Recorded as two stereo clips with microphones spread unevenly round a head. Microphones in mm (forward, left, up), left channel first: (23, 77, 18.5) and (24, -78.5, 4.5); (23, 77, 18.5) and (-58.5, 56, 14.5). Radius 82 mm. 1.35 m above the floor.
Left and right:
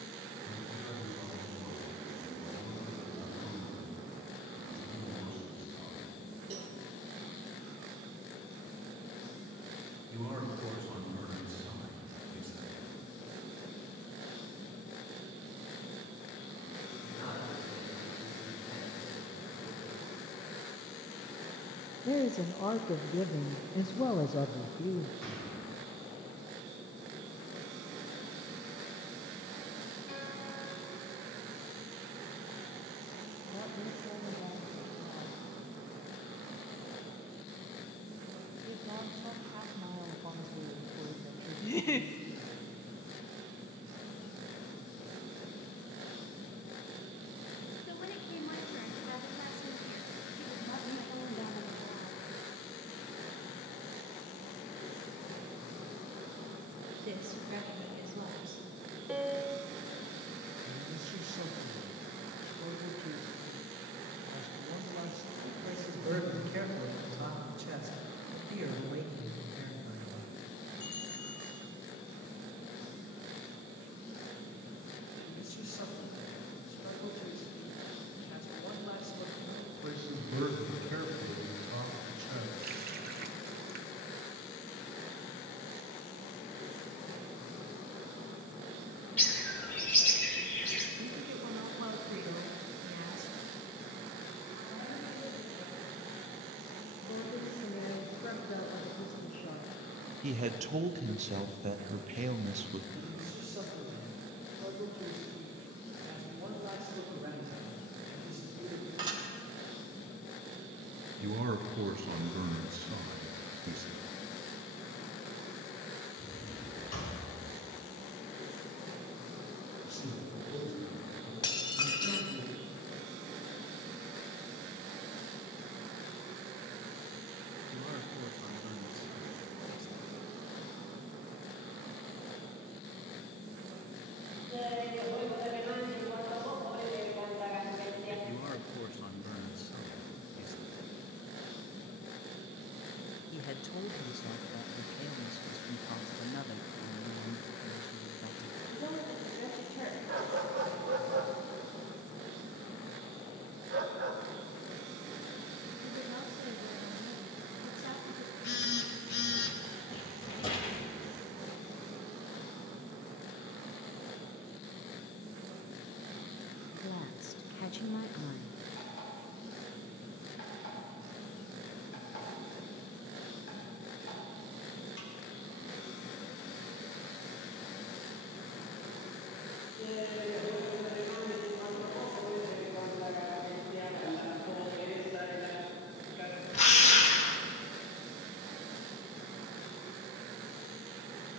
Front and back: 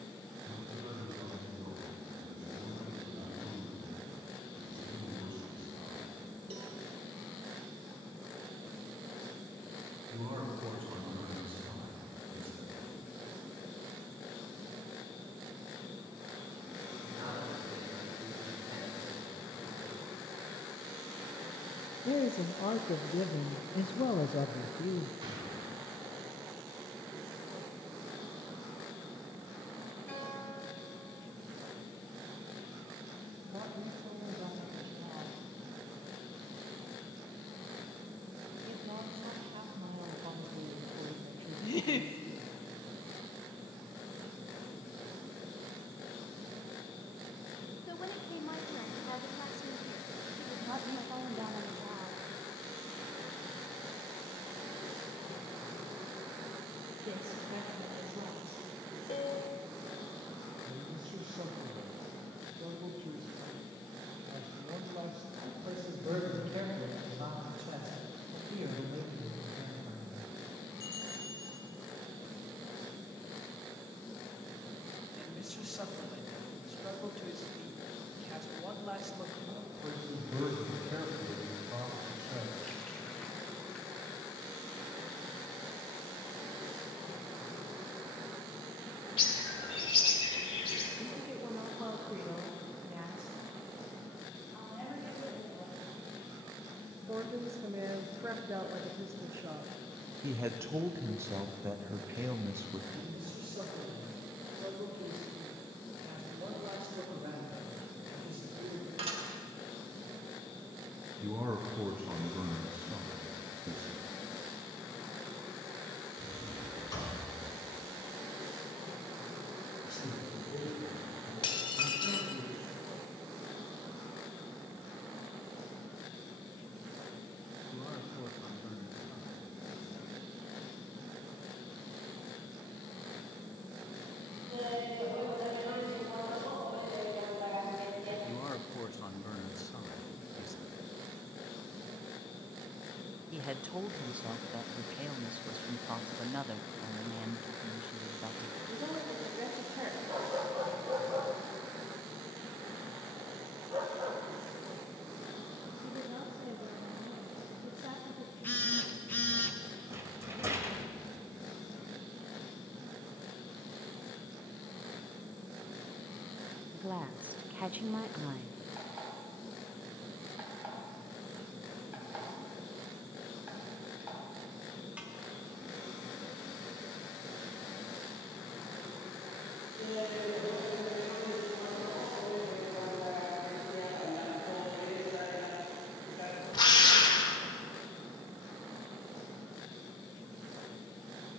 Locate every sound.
0.4 s a man speaking: 170° left, 6.5 m
6.5 s a cowbell: 145° right, 1.6 m
10.1 s a man speaking: 170° right, 4 m
16.9 s a man speaking: 160° left, 5.5 m
22.1 s a man speaking: 25° left, 0.5 m
25.2 s a gunshot: 175° left, 3 m
30.1 s a guitar: 80° left, 4 m
33.4 s a woman speaking: 160° left, 1.7 m
38.6 s a woman speaking: 155° right, 0.9 m
41.6 s a giggle: 25° left, 0.5 m
47.9 s a woman speaking: 60° left, 1.1 m
50.6 s a woman speaking: 140° left, 1.1 m
57.0 s a woman speaking: 130° right, 2.0 m
59.1 s a piano: 5° right, 0.6 m
60.6 s a man speaking: 110° right, 1.0 m
65.4 s a man speaking: 115° right, 2.5 m
70.8 s a bell: 60° left, 1.3 m
75.2 s a man speaking: 105° left, 2 m
79.5 s a man speaking: 100° right, 3 m
82.6 s a running tap: 70° right, 0.7 m
89.2 s a bird: 15° left, 1.9 m
91.0 s a woman speaking: 85° right, 1.4 m
94.5 s a woman speaking: 110° left, 4.5 m
97.1 s a woman speaking: 140° left, 0.9 m
100.2 s a man speaking: 110° right, 0.7 m
102.9 s a man speaking: 165° right, 4 m
109.0 s dishes clattering: 155° right, 1.6 m
111.2 s a man speaking: 95° right, 0.8 m
116.2 s a drawer: 60° left, 5 m
119.8 s a man speaking: 40° left, 4 m
121.4 s dishes clattering: 30° left, 0.8 m
127.7 s a man speaking: 65° right, 1.0 m
134.5 s laughter: straight behind, 5.5 m
138.3 s a man speaking: 65° left, 0.6 m
143.3 s a man speaking: 120° left, 0.5 m
148.6 s a woman speaking: 140° left, 2.5 m
150.1 s a dog barking: 100° right, 1.9 m
155.8 s a woman speaking: 110° right, 1.0 m
158.4 s a phone buzzing: 80° left, 1.2 m
159.9 s a rattle: 145° left, 1.8 m
166.7 s a woman speaking: 120° left, 0.6 m
168.8 s an alarm clock: 125° left, 5.5 m
175.0 s a snare drum: 120° left, 2.5 m
179.8 s laughter: 50° left, 3 m
186.5 s a drill: 45° left, 1.4 m